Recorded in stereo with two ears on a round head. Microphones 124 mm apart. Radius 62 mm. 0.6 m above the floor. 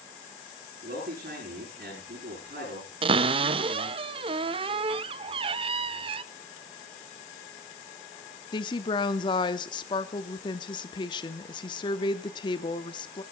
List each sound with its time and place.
0.8 s a man speaking: 70° right (ahead or behind), 9 m
3.0 s a cupboard door: 40° right (ahead or behind), 0.6 m
8.5 s a woman speaking: 35° left (ahead or behind), 0.9 m